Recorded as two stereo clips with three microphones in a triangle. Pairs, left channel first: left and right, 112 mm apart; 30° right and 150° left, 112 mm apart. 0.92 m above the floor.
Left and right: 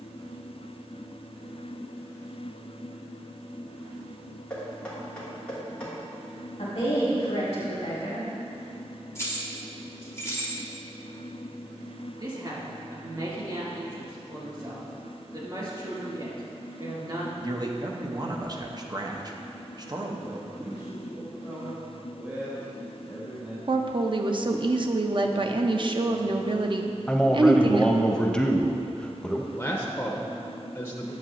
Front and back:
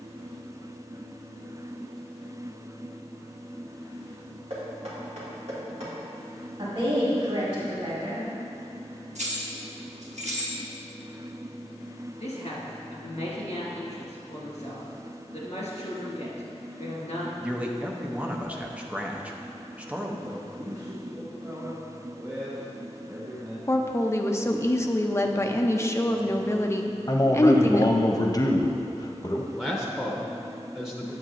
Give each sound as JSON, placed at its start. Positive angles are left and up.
{"t": 4.5, "sound": "knocking", "azimuth_deg": 170, "distance_m": 2.0}
{"t": 6.6, "sound": "a woman speaking", "azimuth_deg": 115, "distance_m": 1.8}
{"t": 9.2, "sound": "keys jangling", "azimuth_deg": 155, "distance_m": 1.1}
{"t": 12.2, "sound": "a woman speaking", "azimuth_deg": -40, "distance_m": 2.0}
{"t": 17.4, "sound": "a man speaking", "azimuth_deg": -135, "distance_m": 0.7}
{"t": 20.2, "sound": "a man speaking", "azimuth_deg": -155, "distance_m": 1.0}
{"t": 23.7, "sound": "a woman speaking", "azimuth_deg": -90, "distance_m": 0.5}
{"t": 27.1, "sound": "a man speaking", "azimuth_deg": 10, "distance_m": 0.6}
{"t": 29.5, "sound": "a man speaking", "azimuth_deg": 70, "distance_m": 0.7}